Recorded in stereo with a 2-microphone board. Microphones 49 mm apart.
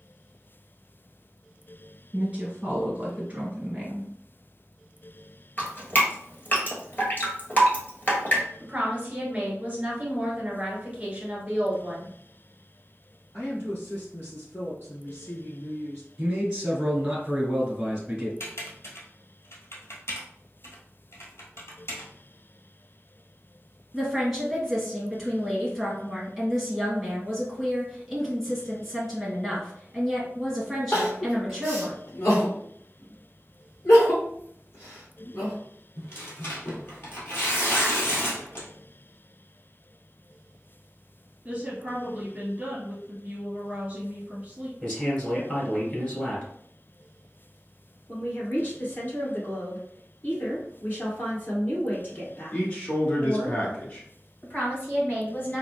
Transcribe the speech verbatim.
Mitya followed like a drunken man. The promise he had made was nothing more than a ratification of the old one. I am to assist Missus Phillips in receiving New Year's. He made several not very well devised beginnings. The friendship existing between Lady Throckmorton and this young man was a queer, inconsistent sentiment enough, and yet was a friendship, and a mature one. No. No. No. This had probably been done with the view of arousing me from sleep. His hands lay idly in his lap. When we have reached the center of the globe, either we shall find some new way to get back. Each shouldered his package. The promise he had made was not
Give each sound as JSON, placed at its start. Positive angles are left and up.
{"t": 2.1, "sound": "a woman speaking", "side_deg": -25, "distance_m": 1.6}
{"t": 5.6, "sound": "dripping", "side_deg": 40, "distance_m": 1.2}
{"t": 8.6, "sound": "a woman speaking", "side_deg": -25, "distance_m": 1.1}
{"t": 13.3, "sound": "a woman speaking", "side_deg": 40, "distance_m": 2.0}
{"t": 16.2, "sound": "a man speaking", "side_deg": -20, "distance_m": 1.4}
{"t": 18.4, "sound": "typing on a keyboard", "side_deg": 60, "distance_m": 1.2}
{"t": 23.9, "sound": "a woman speaking", "side_deg": 0, "distance_m": 1.6}
{"t": 30.9, "sound": "crying", "side_deg": 55, "distance_m": 1.8}
{"t": 36.0, "sound": "tearing paper", "side_deg": 45, "distance_m": 1.5}
{"t": 41.5, "sound": "a woman speaking", "side_deg": -20, "distance_m": 1.2}
{"t": 44.8, "sound": "a man speaking", "side_deg": 25, "distance_m": 2.0}
{"t": 48.1, "sound": "a woman speaking", "side_deg": 40, "distance_m": 1.8}
{"t": 52.5, "sound": "a man speaking", "side_deg": 25, "distance_m": 1.1}
{"t": 54.4, "sound": "a woman speaking", "side_deg": 35, "distance_m": 1.9}